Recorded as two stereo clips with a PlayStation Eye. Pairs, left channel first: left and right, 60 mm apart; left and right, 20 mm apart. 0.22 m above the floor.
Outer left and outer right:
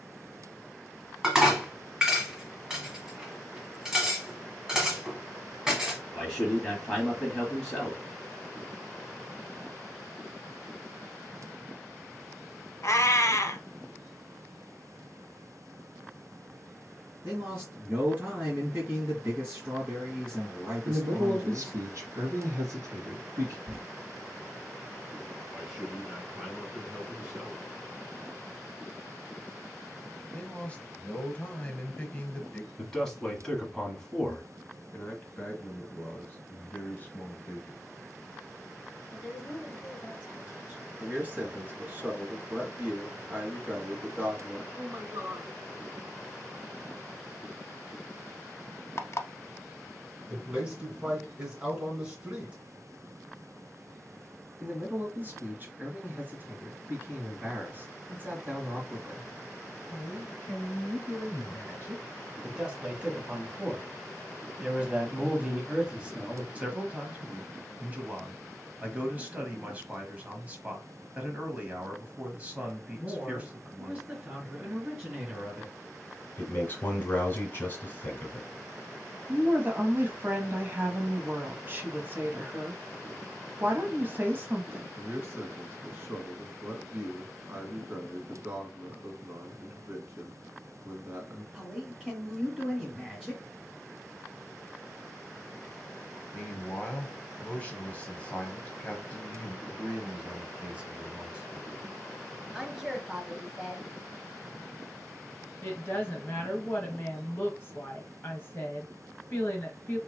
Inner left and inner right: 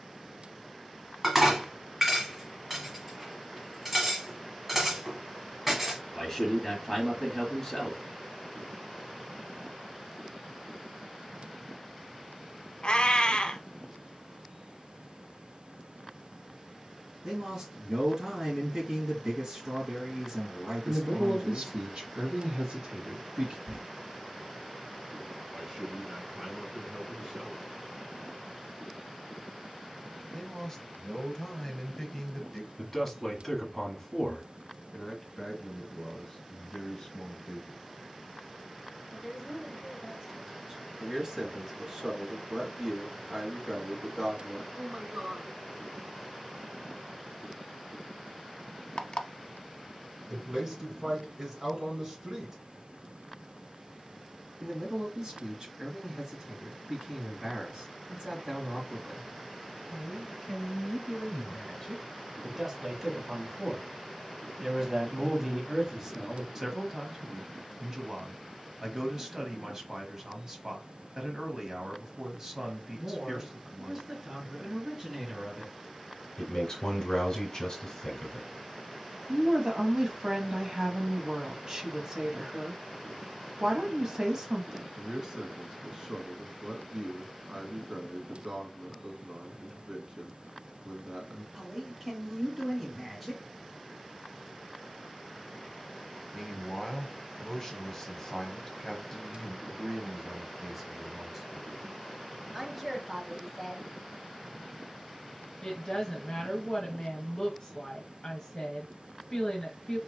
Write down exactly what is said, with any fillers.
Why should he not climb up and help himself? They lost no time in picking the biggest strawberries and ripest oranges. In the middle of his speech, Irving hesitated, thinking, why should he not climb up and help himself? They lost no time in picking the big... The dust lay thick upon the floor. And that bag when it was a very small paper. And your sentence was shoveled with wet view, I regarded the dogma. Oh my god. The place to fight is out on the street. In the middle of his speech, Irving hesitated, became embarrassed, and sat down awkwardly. Harry, can you do any magic? The dust lay thick upon the floor. There was that moldy, earthy smell. Several times a week, in July, I go to study my spiders on the spot, at an early hour before the sun beats More fiercely on my... Who's the founder and originator of it? It makes one drowsy just to think of it. You are the only friend I have in the world, she would say to her. Why don't you say something? The mere sentence was shoveled with what view I regarded the dogma of non-intervention when that... Polly, can you do any magic? Meanwhile, motionless and silent, Captain Nemo grinned on the face of the monster. I'm cured, Father, he said. It doesn't matter what a man looks like, I said, feeling, feel,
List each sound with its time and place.
1.2 s dishes clattering: 10° right (ahead or behind), 1.2 m
6.1 s a man speaking: 10° left (ahead or behind), 1.5 m
12.8 s a cat meowing: 55° left (ahead or behind), 0.7 m
17.2 s a man speaking: 30° right (ahead or behind), 1.9 m
20.9 s a man speaking: 50° right (ahead or behind), 1.8 m
23.7 s a squeak: 40° right (ahead or behind), 1.9 m
25.5 s a man speaking: 15° right (ahead or behind), 2 m
30.3 s a man speaking: 20° left (ahead or behind), 1.1 m
32.8 s a man speaking: 10° left (ahead or behind), 1.4 m
34.9 s a man speaking: 25° left (ahead or behind), 1.7 m
39.1 s a woman speaking: 25° right (ahead or behind), 2.5 m
41.0 s a man speaking: 30° right (ahead or behind), 1.2 m
44.7 s a woman speaking: 40° right (ahead or behind), 1.8 m
49.0 s an alarm clock: 45° left (ahead or behind), 0.5 m
50.3 s a man speaking: 15° right (ahead or behind), 2.5 m
54.6 s a man speaking: 30° right (ahead or behind), 2 m
59.9 s a man speaking: 30° left (ahead or behind), 2 m
62.4 s a man speaking: 20° right (ahead or behind), 1.0 m
66.5 s a man speaking: 25° right (ahead or behind), 1.2 m
73.0 s a woman speaking: 25° right (ahead or behind), 2.5 m
76.4 s a man speaking: 35° left (ahead or behind), 1.7 m
79.3 s a woman speaking: 35° right (ahead or behind), 1.1 m
85.0 s a man speaking: 30° right (ahead or behind), 1.8 m
91.5 s a man speaking: centre (ahead or behind), 1.4 m
96.3 s a man speaking: 25° left (ahead or behind), 1.1 m
99.7 s a man speaking: 20° right (ahead or behind), 1.2 m
102.5 s a woman speaking: 10° right (ahead or behind), 1.0 m
105.6 s a woman speaking: 25° left (ahead or behind), 1.4 m